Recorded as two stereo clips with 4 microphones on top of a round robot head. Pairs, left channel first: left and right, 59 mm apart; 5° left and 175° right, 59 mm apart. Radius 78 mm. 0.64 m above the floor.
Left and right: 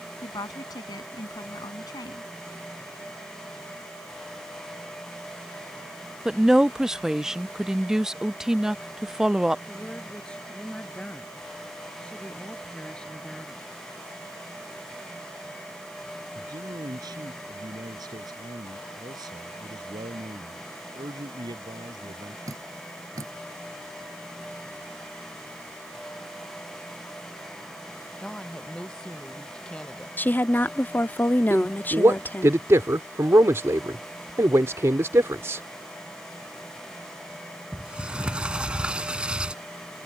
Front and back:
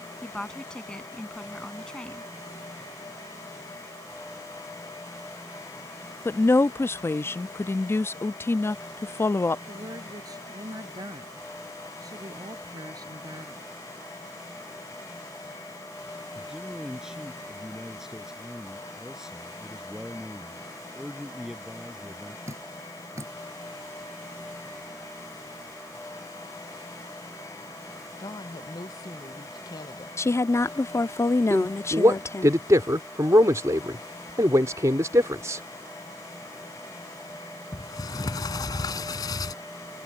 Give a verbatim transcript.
He bought her ticket and put her on the train. But no persuasion could induce Otina to follow up. The word which will not die, so we all perish in battle. The General-in-Chief of the United States Army also, it is well known, urgently advised the evacuation. Dawn had no sooner reached Canada. She had not before fully known that she loved him. What did it differ from Roman slavery, and whence came this difference?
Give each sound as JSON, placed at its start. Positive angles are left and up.
{"t": 0.2, "sound": "a woman speaking", "azimuth_deg": 80}
{"t": 6.2, "sound": "a woman speaking", "azimuth_deg": -15}
{"t": 9.7, "sound": "a woman speaking", "azimuth_deg": 170}
{"t": 16.4, "sound": "a man speaking", "azimuth_deg": -95}
{"t": 22.5, "sound": "dripping", "azimuth_deg": -130}
{"t": 28.2, "sound": "a woman speaking", "azimuth_deg": 10}
{"t": 30.2, "sound": "a woman speaking", "azimuth_deg": 35}
{"t": 31.5, "sound": "a man speaking", "azimuth_deg": -140}
{"t": 37.7, "sound": "a sliding door", "azimuth_deg": -15}